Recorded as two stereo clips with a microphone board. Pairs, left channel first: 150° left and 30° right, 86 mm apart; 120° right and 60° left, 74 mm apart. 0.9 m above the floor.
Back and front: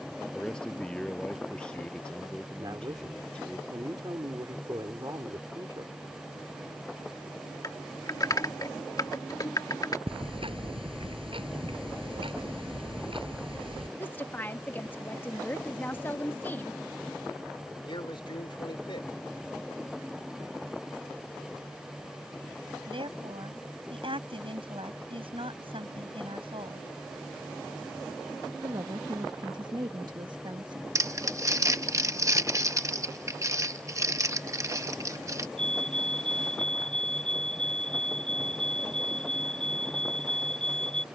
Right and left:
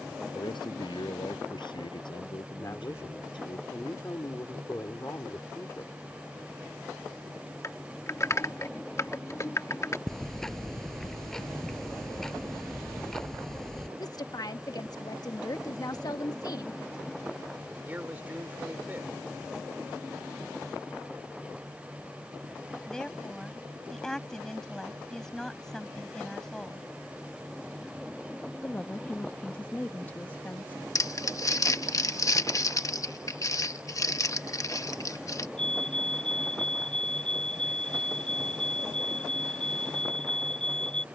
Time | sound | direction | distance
0.3 | a man speaking | 130° right | ?
2.6 | a woman speaking | 70° right | ?
7.6 | typing on a keyboard | 165° right | ?
10.1 | ticking | 35° right | ?
14.0 | a woman speaking | 145° right | ?
17.9 | a man speaking | 125° left | ?
22.9 | a woman speaking | 35° right | ?
28.6 | a woman speaking | 55° right | ?
30.9 | crumpling | 80° right | ?
35.6 | a fire alarm | 40° right | ?